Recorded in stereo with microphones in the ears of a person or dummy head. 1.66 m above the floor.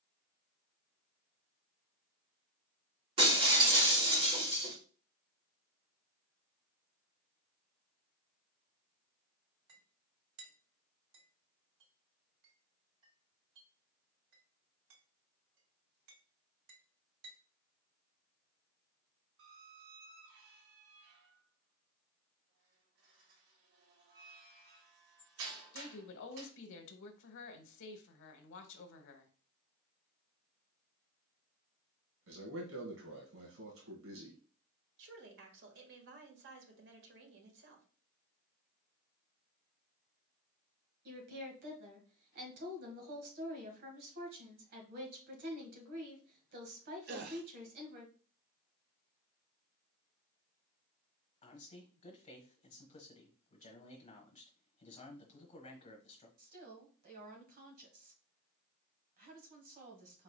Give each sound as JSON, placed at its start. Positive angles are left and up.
{"t": 3.2, "sound": "breaking glass", "side_deg": -30, "distance_m": 2.0}
{"t": 9.7, "sound": "a clink", "side_deg": -70, "distance_m": 2.5}
{"t": 19.4, "sound": "a squeak", "side_deg": -70, "distance_m": 2.5}
{"t": 25.7, "sound": "a woman speaking", "side_deg": 65, "distance_m": 1.0}
{"t": 32.3, "sound": "a man speaking", "side_deg": -80, "distance_m": 1.9}
{"t": 35.0, "sound": "a woman speaking", "side_deg": -60, "distance_m": 1.5}
{"t": 41.0, "sound": "a woman speaking", "side_deg": -60, "distance_m": 1.6}
{"t": 47.1, "sound": "a gasp", "side_deg": -55, "distance_m": 0.7}
{"t": 51.4, "sound": "a man speaking", "side_deg": 30, "distance_m": 1.3}
{"t": 56.4, "sound": "a woman speaking", "side_deg": -45, "distance_m": 1.4}